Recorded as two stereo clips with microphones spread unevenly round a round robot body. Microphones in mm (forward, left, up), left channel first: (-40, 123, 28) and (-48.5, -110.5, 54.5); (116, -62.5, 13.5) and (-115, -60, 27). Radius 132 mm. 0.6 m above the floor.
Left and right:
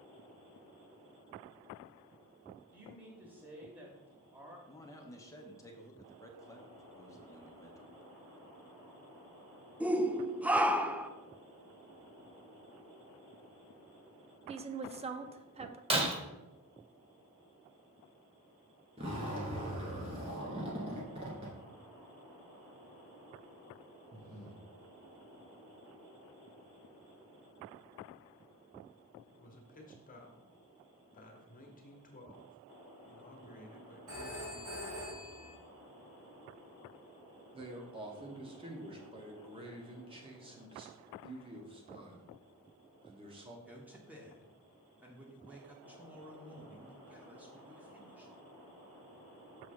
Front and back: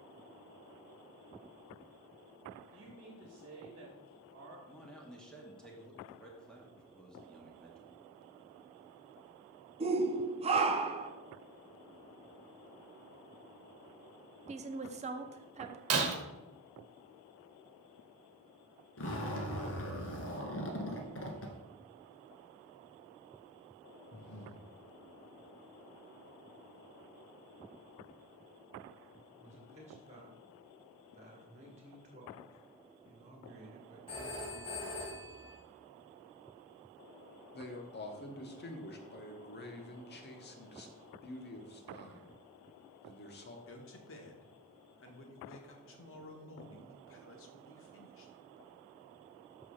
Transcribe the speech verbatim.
Do you mean to say that our... Come on out in this shed and take a look at the red cloud, proposed the young inventor. Ooh! Ha! Season with salt, pepper. They are often distinguished by a grave and chastened beauty of style, and their song. Go to bed, and when you wake up tomorrow morning, the palace will be finished.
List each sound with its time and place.
2.7 s a man speaking: 165° right, 1.4 m
4.7 s a man speaking: 70° left, 1.0 m
9.8 s a shout: 175° left, 0.5 m
14.5 s a woman speaking: 145° right, 0.6 m
15.9 s breaking glass: 160° right, 1.2 m
19.0 s a zipper: 25° right, 1.3 m
24.1 s breathing: 35° right, 1.6 m
29.3 s a man speaking: 120° left, 1.4 m
34.1 s a phone ringing: 70° right, 3.5 m
37.5 s a man speaking: 25° right, 1.0 m
43.7 s a man speaking: 5° right, 1.1 m